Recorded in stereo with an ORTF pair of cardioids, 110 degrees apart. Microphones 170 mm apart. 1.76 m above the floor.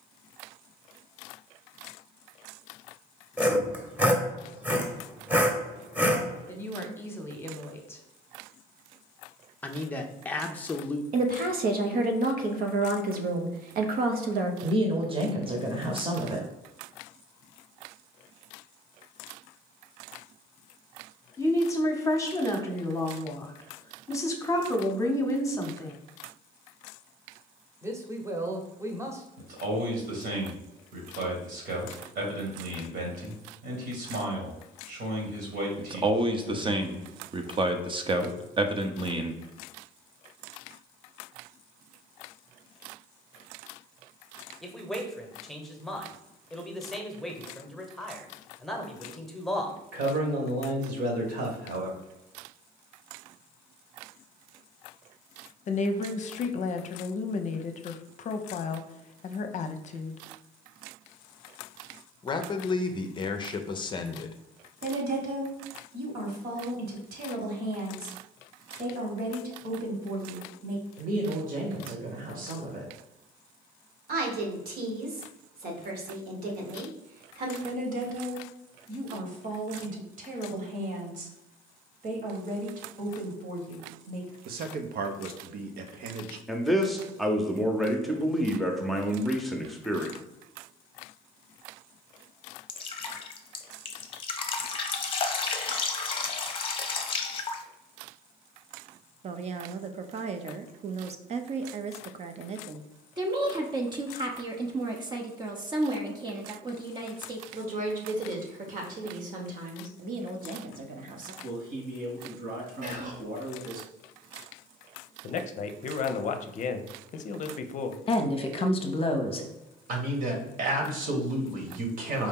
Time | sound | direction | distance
3.4 | sawing | 10° right | 1.1 m
6.5 | a woman speaking | 15° left | 1.0 m
9.6 | a man speaking | 10° left | 0.5 m
11.1 | a woman speaking | 70° right | 0.8 m
14.6 | a woman speaking | 35° right | 1.1 m
21.4 | a woman speaking | 20° left | 1.0 m
27.8 | a man speaking | 15° right | 1.0 m
29.4 | a man speaking | 70° right | 1.9 m
35.8 | a man speaking | 30° right | 0.7 m
44.6 | a man speaking | straight ahead | 1.1 m
49.9 | a man speaking | 65° right | 1.6 m
55.7 | a woman speaking | 45° left | 0.6 m
62.2 | a man speaking | 30° left | 0.5 m
64.8 | a woman speaking | 70° right | 1.9 m
71.0 | a woman speaking | 60° right | 1.4 m
74.1 | a woman speaking | 65° right | 1.5 m
77.6 | a woman speaking | 55° right | 1.5 m
84.5 | a man speaking | 70° right | 0.8 m
86.5 | a man speaking | straight ahead | 0.8 m
92.7 | dripping | 35° left | 0.7 m
99.2 | a woman speaking | 45° right | 0.6 m
103.2 | a woman speaking | 30° right | 0.8 m
107.5 | a woman speaking | 55° right | 1.4 m
110.0 | a woman speaking | 55° right | 1.1 m
111.4 | a man speaking | 70° right | 2 m
112.8 | whispering | 55° right | 1.3 m
115.2 | a man speaking | 50° left | 0.6 m
118.1 | a woman speaking | 35° left | 0.7 m
119.9 | a man speaking | 60° right | 1.5 m